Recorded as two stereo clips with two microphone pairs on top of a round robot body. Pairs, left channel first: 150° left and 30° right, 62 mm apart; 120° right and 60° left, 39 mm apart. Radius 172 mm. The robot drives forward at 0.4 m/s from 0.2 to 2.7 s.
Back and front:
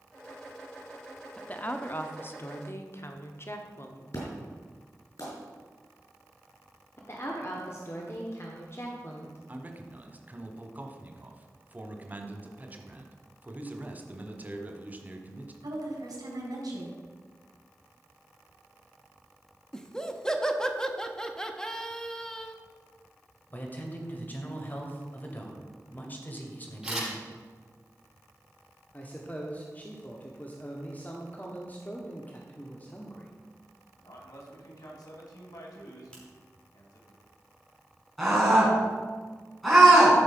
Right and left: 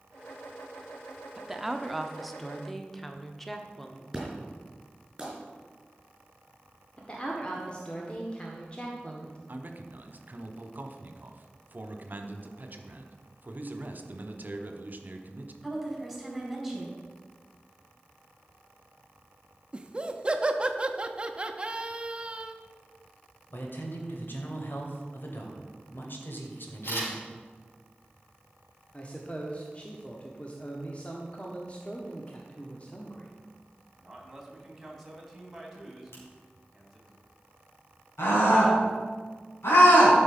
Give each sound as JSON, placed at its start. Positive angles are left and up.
{"t": 1.4, "sound": "a woman speaking", "azimuth_deg": 120, "distance_m": 1.2}
{"t": 4.1, "sound": "an explosion", "azimuth_deg": 125, "distance_m": 5.0}
{"t": 7.0, "sound": "a woman speaking", "azimuth_deg": 175, "distance_m": 1.7}
{"t": 9.5, "sound": "a man speaking", "azimuth_deg": 35, "distance_m": 1.4}
{"t": 15.6, "sound": "a woman speaking", "azimuth_deg": -35, "distance_m": 3.5}
{"t": 19.7, "sound": "laughter", "azimuth_deg": 90, "distance_m": 1.3}
{"t": 23.5, "sound": "a man speaking", "azimuth_deg": -150, "distance_m": 2.5}
{"t": 26.8, "sound": "a camera shutter", "azimuth_deg": -105, "distance_m": 5.5}
{"t": 28.9, "sound": "a man speaking", "azimuth_deg": -170, "distance_m": 1.6}
{"t": 34.0, "sound": "a man speaking", "azimuth_deg": 145, "distance_m": 3.0}
{"t": 36.1, "sound": "a finger snap", "azimuth_deg": -130, "distance_m": 5.0}
{"t": 38.2, "sound": "a scream", "azimuth_deg": -120, "distance_m": 4.5}